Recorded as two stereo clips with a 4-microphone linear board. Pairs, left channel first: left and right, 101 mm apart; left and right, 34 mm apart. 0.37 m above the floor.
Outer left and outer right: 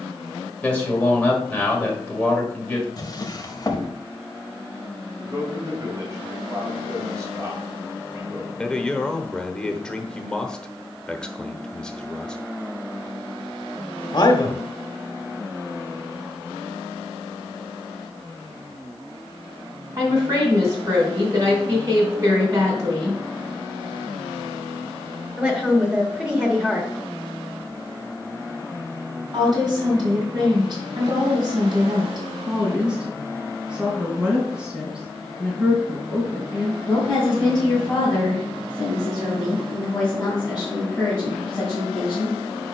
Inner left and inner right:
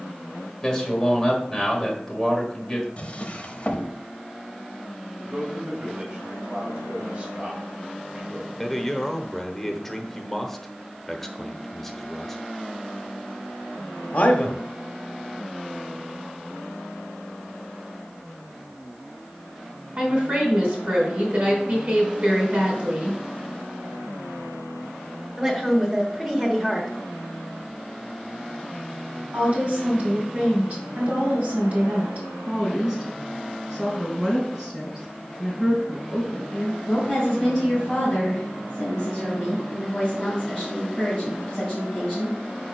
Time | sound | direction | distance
0.6 | a man speaking | 15° left (ahead or behind) | 1.9 m
3.0 | a drawer | 40° left (ahead or behind) | 1.0 m
5.2 | a man speaking | 35° right (ahead or behind) | 2 m
8.6 | a man speaking | 10° left (ahead or behind) | 0.8 m
14.1 | a man speaking | 45° left (ahead or behind) | 1.2 m
20.0 | a woman speaking | 30° right (ahead or behind) | 3 m
25.4 | a woman speaking | 10° right (ahead or behind) | 1.5 m
29.3 | a woman speaking | 40° right (ahead or behind) | 3 m
32.5 | a woman speaking | 10° right (ahead or behind) | 3 m
36.9 | a woman speaking | 10° left (ahead or behind) | 2.5 m